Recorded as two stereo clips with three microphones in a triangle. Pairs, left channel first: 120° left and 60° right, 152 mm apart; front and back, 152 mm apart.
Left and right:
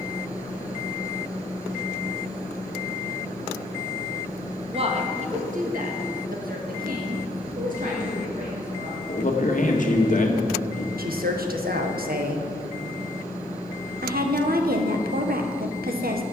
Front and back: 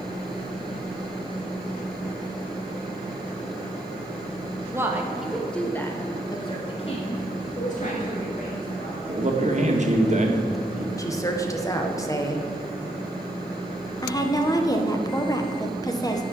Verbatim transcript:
Why? He wouldn't do that, observed the king, who was trying to reiterate his wrong. Hold up your hand, Chief Dane. She searched us out, saying, I had no idea that poor rabbit possessed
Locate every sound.
4.7 s a woman speaking: 110° right, 1.6 m; by 9.0 s 25° right, 3 m
9.1 s a man speaking: 145° left, 1.7 m
11.0 s a woman speaking: 70° right, 1.3 m
14.0 s a woman speaking: 65° right, 1.3 m